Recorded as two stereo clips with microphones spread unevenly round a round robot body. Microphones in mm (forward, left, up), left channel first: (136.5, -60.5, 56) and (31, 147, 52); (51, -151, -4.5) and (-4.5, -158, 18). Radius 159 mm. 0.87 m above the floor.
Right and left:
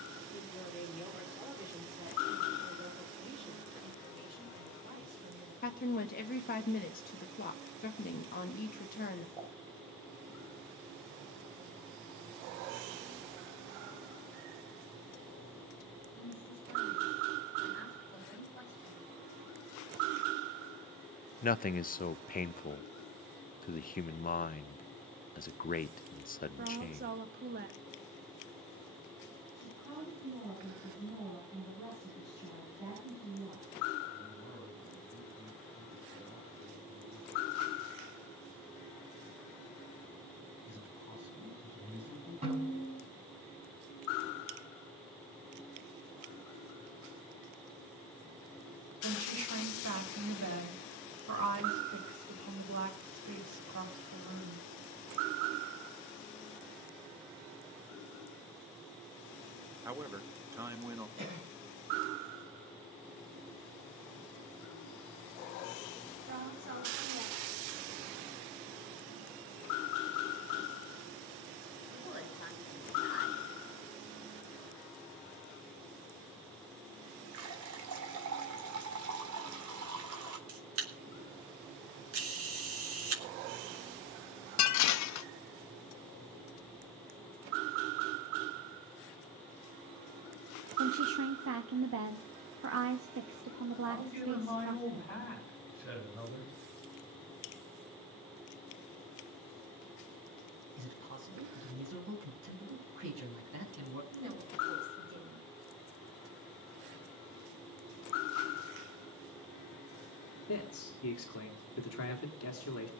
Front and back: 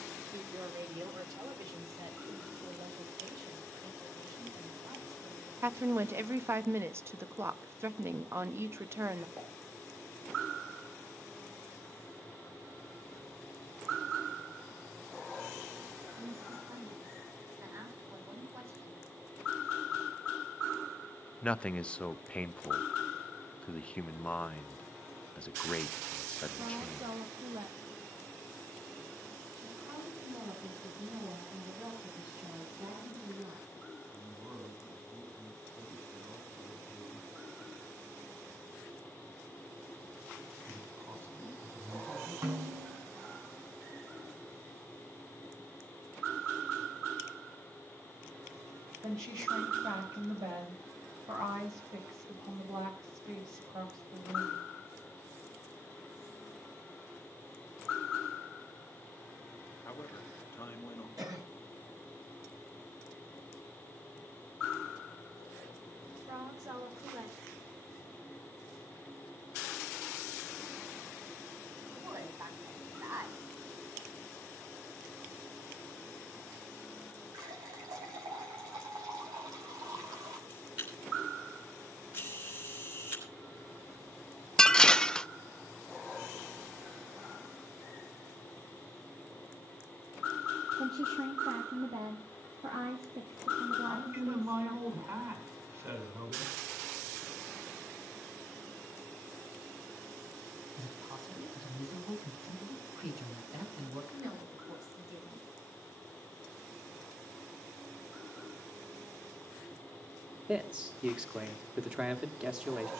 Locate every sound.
0.3 s a woman speaking: 140° right, 2.5 m; by 5.5 s 175° left, 6 m
5.6 s a woman speaking: 115° right, 1.1 m
9.4 s a pop: 145° right, 8 m
16.1 s a woman speaking: 145° right, 7 m
21.4 s a man speaking: 20° right, 0.6 m
26.6 s a woman speaking: 165° left, 1.1 m
29.5 s a woman speaking: 165° right, 5.5 m
34.1 s a man speaking: 140° right, 7.5 m
40.7 s a man speaking: 145° right, 8 m
42.4 s a snare drum: 175° right, 6.5 m
49.0 s a woman speaking: 155° left, 4.5 m
59.9 s a man speaking: 40° left, 1.6 m
61.2 s a cough: 175° right, 8.5 m
66.3 s a woman speaking: 170° left, 3 m
71.9 s a woman speaking: 135° right, 7.5 m
77.3 s a running tap: 155° left, 1.7 m
80.5 s a camera shutter: 100° left, 3.5 m
84.6 s dishes clattering: 75° right, 0.5 m
90.8 s a woman speaking: 140° left, 1.0 m
93.8 s a man speaking: 140° right, 7 m
100.8 s a man speaking: 165° left, 6 m
104.1 s a woman speaking: 170° right, 7.5 m
110.5 s a man speaking: 95° right, 1.7 m